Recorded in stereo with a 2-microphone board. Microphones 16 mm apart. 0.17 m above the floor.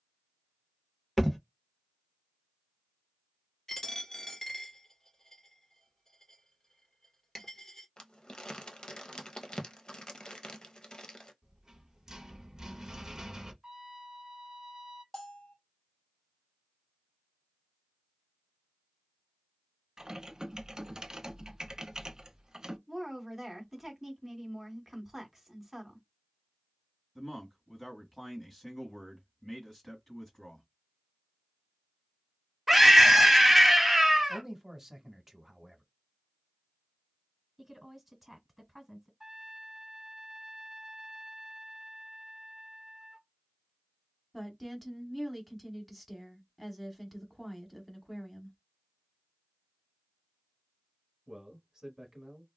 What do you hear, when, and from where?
1.2 s a thud: 10° left (ahead or behind), 1.0 m
3.7 s a dropped coin: 25° left (ahead or behind), 1.2 m
8.0 s crumpling: 65° left (ahead or behind), 0.8 m
11.4 s a rattle: 35° right (ahead or behind), 0.9 m
13.6 s a trumpet: 50° right (ahead or behind), 0.8 m
15.1 s a bell: 30° left (ahead or behind), 1.1 m
20.0 s typing on a keyboard: 45° right (ahead or behind), 0.6 m
22.9 s a woman speaking: 15° right (ahead or behind), 1.4 m
27.1 s a man speaking: 25° left (ahead or behind), 1.6 m
32.7 s a scream: 5° right (ahead or behind), 1.0 m
34.3 s a man speaking: 25° right (ahead or behind), 1.1 m
37.6 s a woman speaking: 10° right (ahead or behind), 1.5 m
39.2 s a trumpet: 35° right (ahead or behind), 0.6 m
44.3 s a woman speaking: centre (ahead or behind), 1.0 m
51.3 s a man speaking: 25° right (ahead or behind), 1.2 m